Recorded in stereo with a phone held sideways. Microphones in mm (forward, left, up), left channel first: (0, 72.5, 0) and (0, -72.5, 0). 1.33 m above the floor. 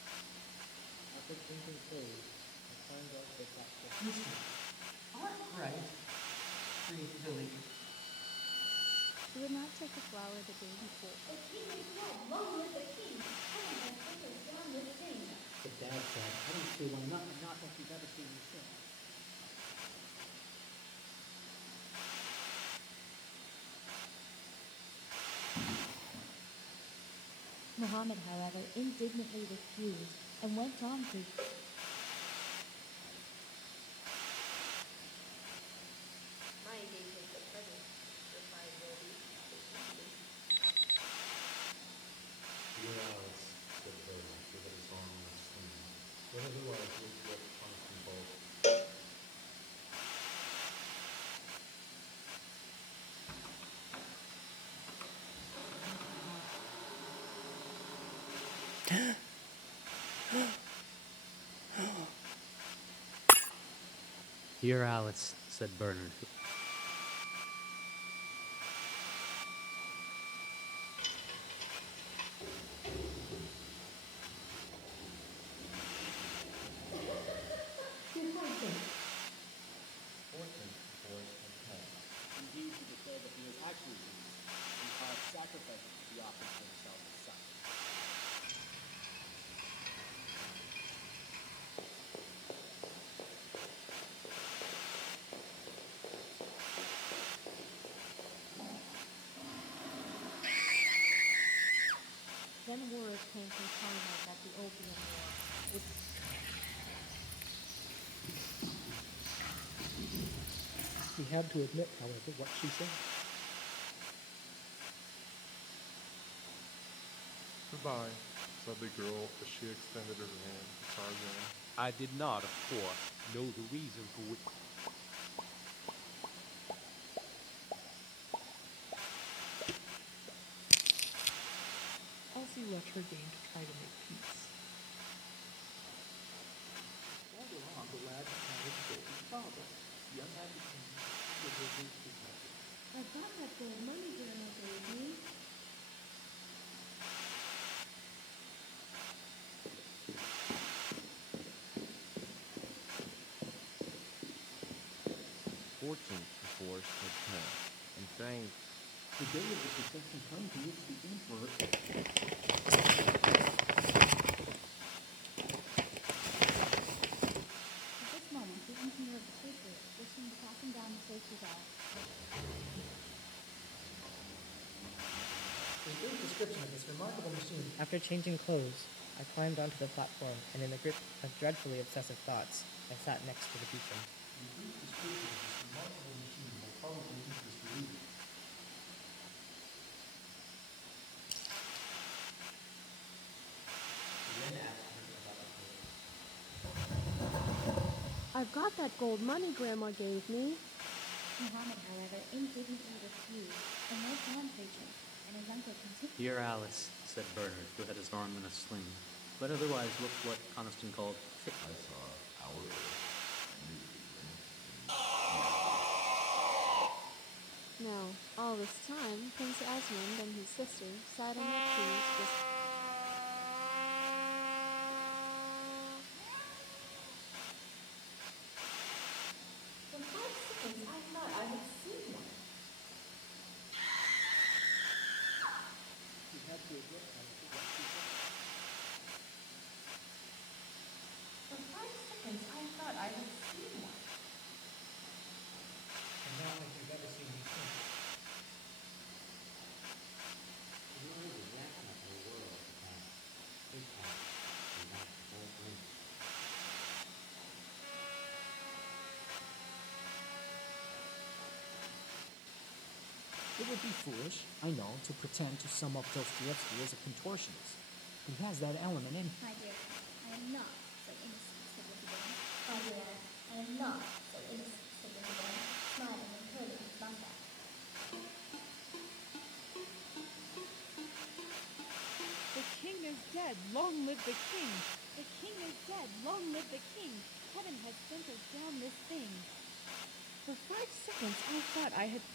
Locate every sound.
1.1 s a man speaking: 85° left, 2.5 m
4.0 s a woman speaking: 5° right (ahead or behind), 9 m
7.7 s a violin: 65° left (ahead or behind), 0.7 m
9.3 s a woman speaking: 20° left (ahead or behind), 0.6 m
11.3 s a woman speaking: 40° left (ahead or behind), 6 m
15.6 s a man speaking: 45° right (ahead or behind), 4 m
17.3 s a man speaking: centre (ahead or behind), 3 m
25.6 s a drawer: 10° right (ahead or behind), 7 m
27.8 s a woman speaking: 40° left (ahead or behind), 1.8 m
31.4 s a cowbell: 15° right (ahead or behind), 2.5 m
36.6 s a woman speaking: centre (ahead or behind), 6 m
40.5 s an alarm clock: 20° left (ahead or behind), 0.7 m
42.8 s a man speaking: 60° right (ahead or behind), 6.5 m
48.6 s a cowbell: 50° left (ahead or behind), 0.6 m
53.3 s a squeak: 15° left (ahead or behind), 5.5 m
58.8 s a gasp: 65° right (ahead or behind), 0.5 m
63.3 s breaking glass: 15° left (ahead or behind), 0.6 m
64.6 s a man speaking: 5° right (ahead or behind), 0.5 m
66.3 s a flute: 85° right, 6 m
71.0 s a chime: 60° left (ahead or behind), 1.7 m
72.4 s a sliding door: 50° left (ahead or behind), 4.5 m
76.6 s a giggle: 60° left (ahead or behind), 8.5 m
80.3 s a man speaking: 5° right (ahead or behind), 6.5 m
82.4 s a man speaking: 45° left (ahead or behind), 3 m
88.4 s a chime: 85° right, 8.5 m
91.8 s running footsteps: 45° left (ahead or behind), 4 m; by 98.4 s 50° left (ahead or behind), 12 m
98.5 s a toilet flushing: 10° right (ahead or behind), 6.5 m
100.4 s a scream: 70° right (ahead or behind), 1.0 m
102.7 s a woman speaking: 35° left (ahead or behind), 1.9 m
104.8 s footsteps: 75° left (ahead or behind), 8 m; by 111.1 s 70° left (ahead or behind), 11 m
111.2 s a man speaking: 60° left (ahead or behind), 1.1 m
117.7 s a man speaking: 5° left (ahead or behind), 1.7 m
121.8 s a man speaking: 5° left (ahead or behind), 0.6 m
124.5 s a pop: 60° left (ahead or behind), 1.4 m
129.7 s a crack: 60° left (ahead or behind), 0.9 m
132.3 s a woman speaking: 60° left (ahead or behind), 1.1 m
137.3 s a man speaking: 20° right (ahead or behind), 4 m
142.9 s a woman speaking: 65° right (ahead or behind), 3 m
149.7 s running footsteps: 75° right (ahead or behind), 5.5 m; by 155.6 s 50° right (ahead or behind), 3.5 m
155.8 s a man speaking: 5° right (ahead or behind), 0.6 m
159.2 s a man speaking: 25° left (ahead or behind), 2 m
161.6 s crumpling: 65° right (ahead or behind), 0.5 m
168.0 s a woman speaking: 30° right (ahead or behind), 1.9 m
171.9 s a sliding door: 10° right (ahead or behind), 8 m
175.8 s a man speaking: 35° left (ahead or behind), 4.5 m
177.8 s a man speaking: 70° left (ahead or behind), 0.8 m
184.3 s a man speaking: 35° right (ahead or behind), 8.5 m
191.3 s a crack: 80° left, 7 m
194.3 s a man speaking: 70° right (ahead or behind), 9 m
195.8 s writing: 30° left (ahead or behind), 4 m
198.3 s a woman speaking: 30° left (ahead or behind), 0.6 m
201.4 s a woman speaking: 65° right (ahead or behind), 2.5 m
206.2 s a man speaking: 5° right (ahead or behind), 1.6 m
211.6 s a man speaking: 10° right (ahead or behind), 9.5 m
214.9 s sawing: 50° right (ahead or behind), 2 m
217.8 s a woman speaking: 35° left (ahead or behind), 0.5 m
221.4 s a trumpet: 50° right (ahead or behind), 1.0 m
226.1 s a cat meowing: 45° right (ahead or behind), 2 m
229.9 s a woman speaking: 35° right (ahead or behind), 6.5 m
233.7 s a scream: 45° right (ahead or behind), 10 m
236.3 s a man speaking: 55° left (ahead or behind), 2 m
241.5 s a woman speaking: 5° left (ahead or behind), 8.5 m
246.2 s a man speaking: 80° left, 6 m
250.9 s a man speaking: 60° right (ahead or behind), 3.5 m
257.8 s a trumpet: 80° right, 3.5 m
263.6 s a man speaking: 40° left (ahead or behind), 1.4 m
269.4 s a woman speaking: 80° right, 3 m
272.7 s a woman speaking: 30° right (ahead or behind), 7 m
278.1 s a ringtone: 40° left (ahead or behind), 6 m
282.6 s a woman speaking: 60° left (ahead or behind), 0.5 m
285.2 s a woman speaking: 45° right (ahead or behind), 0.9 m
290.5 s a woman speaking: 75° right (ahead or behind), 0.8 m